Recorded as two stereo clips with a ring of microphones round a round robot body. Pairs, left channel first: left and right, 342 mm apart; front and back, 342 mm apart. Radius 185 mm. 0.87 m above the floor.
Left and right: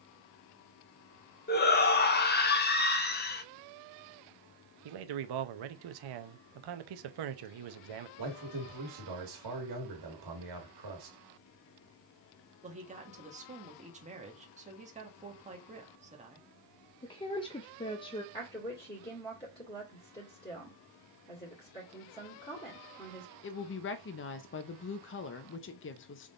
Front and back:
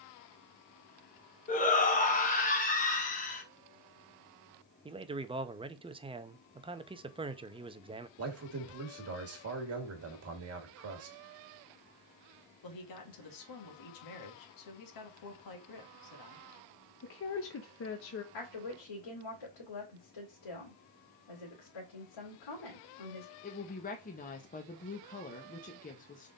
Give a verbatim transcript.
He laid the revolver ready to his hand upon the piece of furniture he was examining. Life within Pellucidar is far younger than upon the outer crust. Well, he got into the swing with each marriage, so he's got a four-play grip, said I. The carriage could fit her. After which he again walked up to Gluck and stood still, as if expecting some comment on his... It will be recognized by the blue color which it gives with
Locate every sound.
1.5 s a shout: 50° left, 0.8 m
4.8 s a man speaking: 105° right, 0.6 m
8.2 s a man speaking: 130° right, 1.5 m
12.6 s a woman speaking: 20° right, 1.6 m
17.0 s a woman speaking: 20° left, 0.5 m
18.3 s a woman speaking: 15° left, 2 m
23.4 s a woman speaking: 55° left, 0.5 m